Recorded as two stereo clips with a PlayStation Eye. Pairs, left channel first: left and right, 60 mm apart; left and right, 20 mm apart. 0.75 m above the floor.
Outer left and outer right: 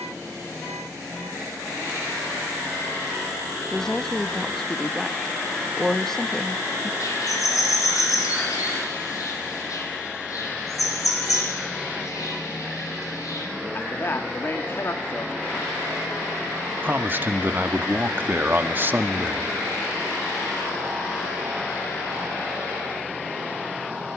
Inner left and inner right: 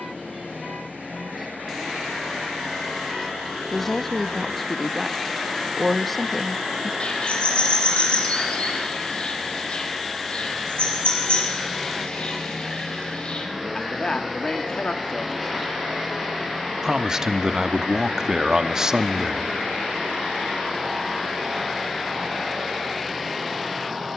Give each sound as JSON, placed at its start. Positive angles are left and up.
{"t": 3.7, "sound": "a woman speaking", "side_deg": 10, "distance_m": 0.6}
{"t": 7.0, "sound": "a bird", "side_deg": 80, "distance_m": 4.0}
{"t": 13.7, "sound": "a man speaking", "side_deg": 45, "distance_m": 1.6}
{"t": 16.8, "sound": "a man speaking", "side_deg": -35, "distance_m": 0.9}